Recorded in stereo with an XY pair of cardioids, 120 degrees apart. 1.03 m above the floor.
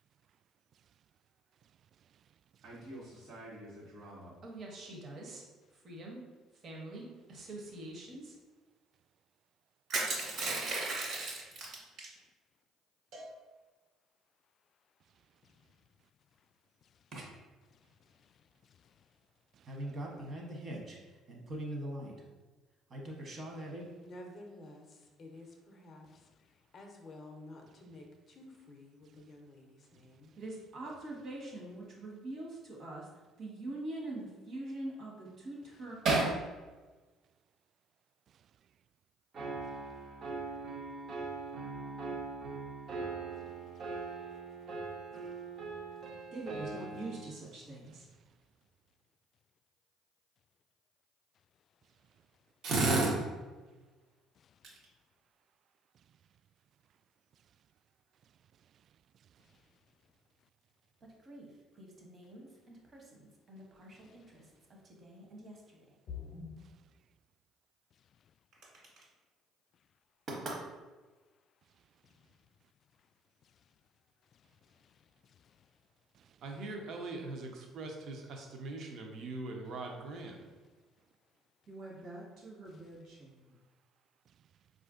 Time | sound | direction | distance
2.6 | a man speaking | 65° right | 1.3 m
4.4 | a woman speaking | 40° right | 0.8 m
9.9 | crushing | 60° right | 1.4 m
13.1 | a cowbell | 60° right | 0.8 m
17.1 | writing | 55° right | 0.9 m
19.7 | a man speaking | 35° right | 0.9 m
24.1 | a woman speaking | 40° left | 0.5 m
30.4 | a woman speaking | 55° right | 1.1 m
36.0 | hammering | 60° right | 0.9 m
39.3 | a piano | 45° right | 0.5 m
46.3 | a woman speaking | 60° right | 1.3 m
52.6 | a drill | 65° right | 0.7 m
54.6 | crushing | 60° right | 1.1 m
61.0 | a woman speaking | 30° right | 0.8 m
66.1 | a splash | 50° left | 0.6 m
68.5 | tapping | 65° right | 1.6 m
70.3 | knocking | 45° right | 0.9 m
76.4 | a man speaking | 60° right | 0.6 m
81.7 | a woman speaking | 55° right | 1.2 m